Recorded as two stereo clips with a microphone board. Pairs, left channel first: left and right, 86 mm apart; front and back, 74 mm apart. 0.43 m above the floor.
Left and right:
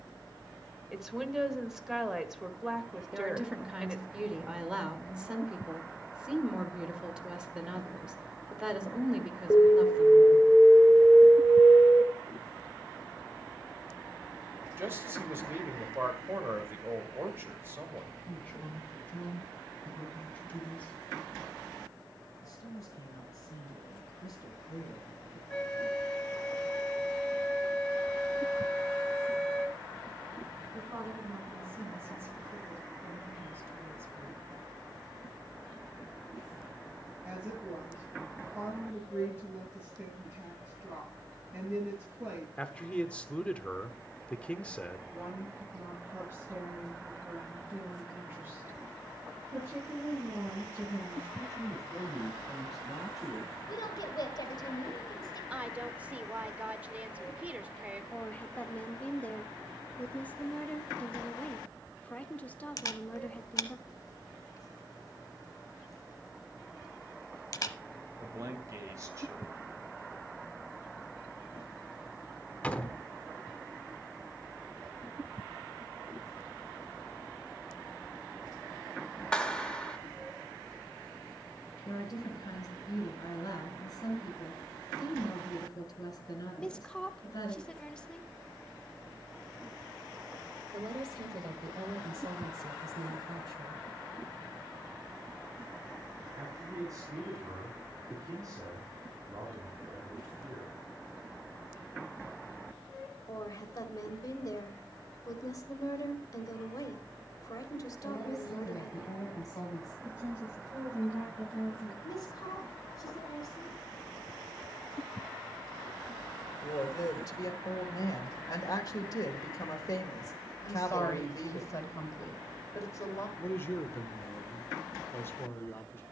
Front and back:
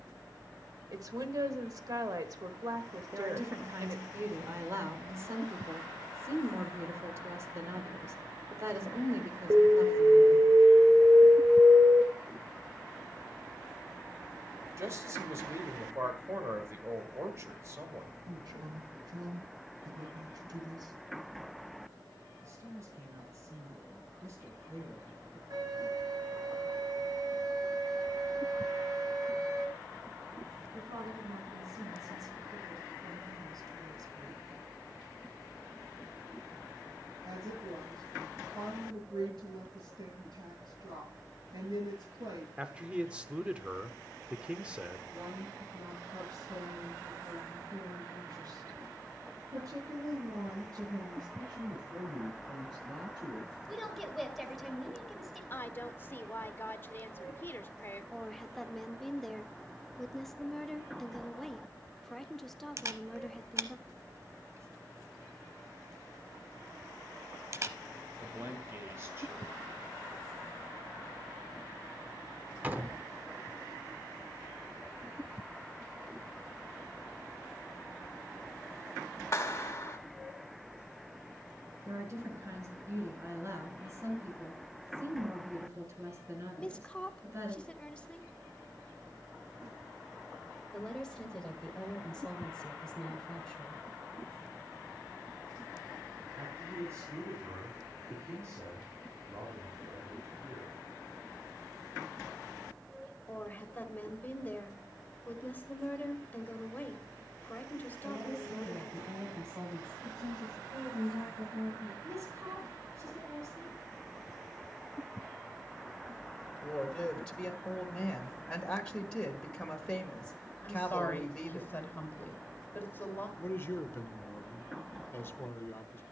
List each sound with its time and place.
0.9 s a woman speaking: 175° right, 1.2 m
3.1 s a woman speaking: 165° right, 1.6 m
9.5 s an alarm: 175° left, 1.8 m
14.8 s a man speaking: 145° right, 1.7 m
18.3 s a man speaking: 165° left, 3.5 m
22.4 s a man speaking: 135° left, 6 m
25.5 s a flute: 170° left, 2 m
30.7 s a woman speaking: 150° right, 3.5 m
37.2 s a woman speaking: 160° right, 9 m
42.6 s a man speaking: 135° left, 0.8 m
45.1 s a woman speaking: 155° right, 6.5 m
51.4 s a man speaking: straight behind, 7.5 m
53.7 s a woman speaking: 90° left, 2 m
55.5 s a woman speaking: 30° right, 0.9 m
58.1 s a woman speaking: 75° left, 0.7 m
62.8 s a camera shutter: 135° left, 0.7 m
68.2 s a man speaking: 135° right, 2 m
72.6 s a door slam: 145° left, 0.8 m
79.3 s a clap: 15° left, 1.4 m
81.8 s a woman speaking: 130° left, 4.5 m
86.6 s a woman speaking: 35° left, 0.7 m
90.7 s a woman speaking: 80° right, 1.4 m
96.4 s a man speaking: 135° right, 4 m
103.3 s a woman speaking: 60° left, 1.7 m
108.0 s a woman speaking: 130° left, 2.5 m
110.0 s a woman speaking: 160° right, 6.5 m
112.0 s a woman speaking: 135° left, 4.5 m
116.6 s a woman speaking: 75° left, 1.5 m
120.6 s a woman speaking: 55° left, 2.0 m
123.4 s a man speaking: 40° left, 1.0 m